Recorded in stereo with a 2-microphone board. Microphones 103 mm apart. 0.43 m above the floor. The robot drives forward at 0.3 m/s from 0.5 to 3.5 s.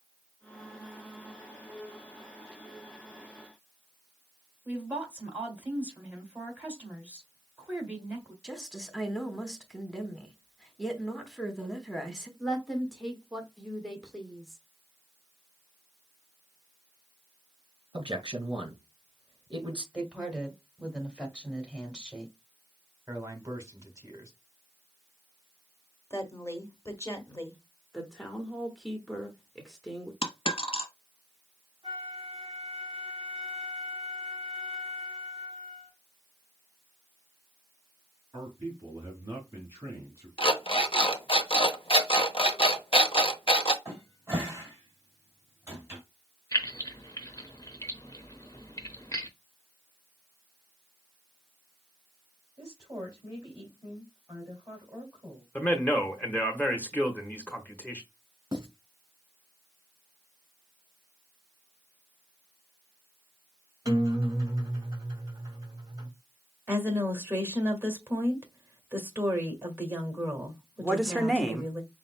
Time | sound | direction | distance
4.7 | a woman speaking | 15° right (ahead or behind) | 2.5 m
8.4 | a woman speaking | 5° left (ahead or behind) | 1.2 m
12.4 | a woman speaking | 5° left (ahead or behind) | 1.5 m
17.9 | a man speaking | 50° right (ahead or behind) | 2 m
19.9 | a woman speaking | 10° right (ahead or behind) | 1.9 m
23.1 | a man speaking | 30° right (ahead or behind) | 1.7 m
26.1 | a woman speaking | 30° left (ahead or behind) | 1.2 m
27.9 | a woman speaking | centre (ahead or behind) | 1.0 m
30.2 | a dropped coin | 65° left (ahead or behind) | 1.3 m
31.8 | a flute | 40° right (ahead or behind) | 3.5 m
38.3 | a man speaking | 30° right (ahead or behind) | 4 m
40.4 | an alarm clock | 60° left (ahead or behind) | 0.9 m
43.9 | a cupboard door | 25° right (ahead or behind) | 2.5 m
46.5 | keys jangling | 35° left (ahead or behind) | 0.8 m
52.6 | a woman speaking | 30° right (ahead or behind) | 2.5 m
55.5 | a man speaking | 15° left (ahead or behind) | 1.1 m
58.5 | writing | 40° right (ahead or behind) | 4 m
63.9 | a guitar | 30° right (ahead or behind) | 2 m
66.7 | a woman speaking | 25° right (ahead or behind) | 1.7 m
70.8 | a woman speaking | centre (ahead or behind) | 0.8 m